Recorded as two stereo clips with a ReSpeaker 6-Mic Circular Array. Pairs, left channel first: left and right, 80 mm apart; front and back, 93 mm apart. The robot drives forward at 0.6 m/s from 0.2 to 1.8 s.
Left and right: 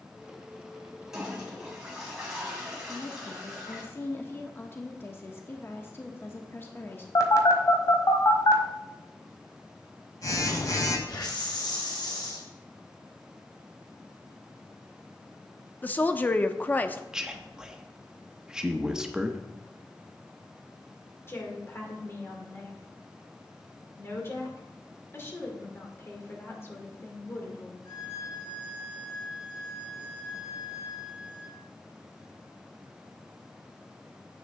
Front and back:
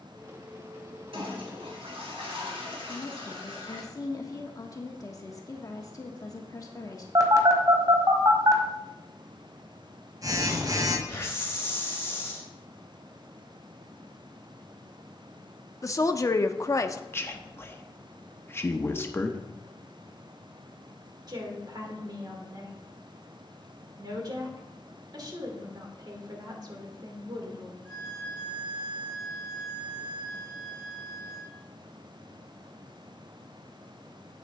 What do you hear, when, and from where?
1.1 s a toilet flushing: 170° right, 3.5 m; by 3.8 s 175° right, 4 m
2.9 s a woman speaking: 35° left, 1.0 m
7.2 s a phone buzzing: 130° left, 1.5 m
11.1 s a hiss: 60° left, 2.5 m
15.8 s a woman speaking: 30° left, 0.7 m
17.1 s a man speaking: 20° right, 0.9 m
21.3 s a woman speaking: 145° left, 2.5 m
27.9 s a violin: 100° left, 3 m